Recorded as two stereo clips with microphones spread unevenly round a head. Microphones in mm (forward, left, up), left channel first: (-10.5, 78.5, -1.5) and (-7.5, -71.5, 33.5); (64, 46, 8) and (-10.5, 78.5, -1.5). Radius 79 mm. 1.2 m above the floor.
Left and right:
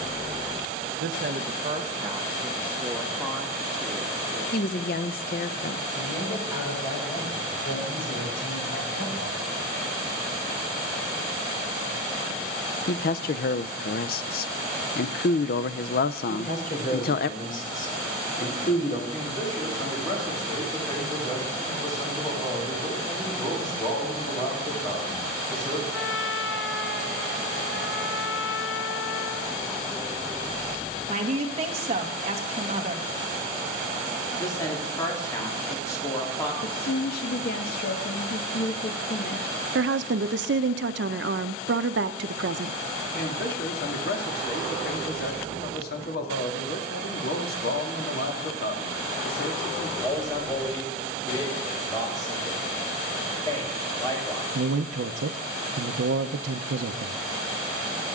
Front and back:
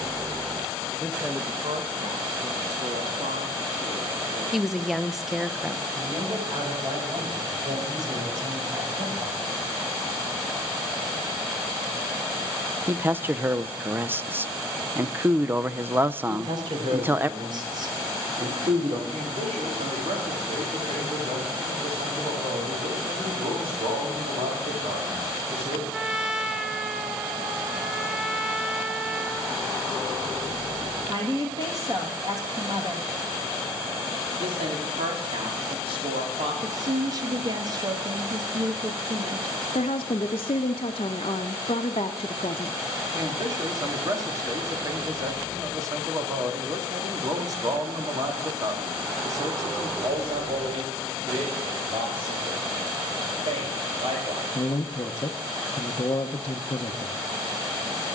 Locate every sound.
1.0 s a woman speaking: 105° right, 0.6 m; by 4.4 s 175° left, 2 m
4.5 s a woman speaking: 70° left, 0.7 m
5.9 s a man speaking: 120° left, 6.5 m
12.9 s a man speaking: 95° left, 0.5 m
16.3 s a man speaking: 130° left, 3 m
19.1 s a man speaking: 160° left, 7 m
25.9 s a trumpet: 75° left, 1.0 m
31.1 s a woman speaking: 140° right, 1.9 m
34.4 s a woman speaking: 160° left, 3 m
36.6 s a woman speaking: 115° left, 1.3 m
39.8 s a woman speaking: 70° right, 0.6 m
43.1 s a man speaking: 110° left, 2 m
50.0 s a man speaking: 160° left, 7 m
54.5 s a man speaking: 90° right, 0.6 m